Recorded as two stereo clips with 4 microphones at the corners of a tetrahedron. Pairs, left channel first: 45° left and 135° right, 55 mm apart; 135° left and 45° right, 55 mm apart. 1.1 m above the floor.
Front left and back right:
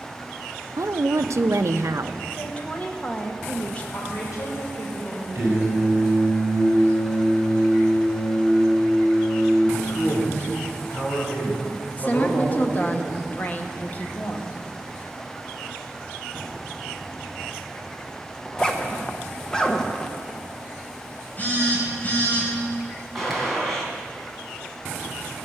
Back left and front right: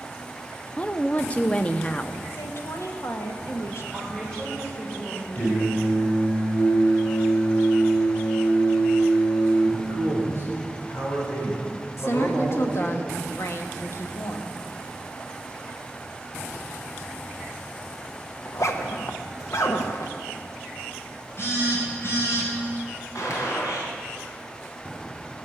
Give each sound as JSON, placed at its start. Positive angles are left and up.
{"t": 0.8, "sound": "a woman speaking", "azimuth_deg": -155, "distance_m": 0.7}
{"t": 2.3, "sound": "a woman speaking", "azimuth_deg": 110, "distance_m": 1.5}
{"t": 3.9, "sound": "a woman speaking", "azimuth_deg": 65, "distance_m": 6.0}
{"t": 5.3, "sound": "singing", "azimuth_deg": -175, "distance_m": 6.5}
{"t": 9.8, "sound": "a man speaking", "azimuth_deg": 90, "distance_m": 4.0}
{"t": 12.0, "sound": "a woman speaking", "azimuth_deg": 100, "distance_m": 1.3}
{"t": 18.4, "sound": "a zipper", "azimuth_deg": 120, "distance_m": 1.0}
{"t": 21.4, "sound": "a phone buzzing", "azimuth_deg": 100, "distance_m": 4.0}
{"t": 23.1, "sound": "a gunshot", "azimuth_deg": 130, "distance_m": 3.5}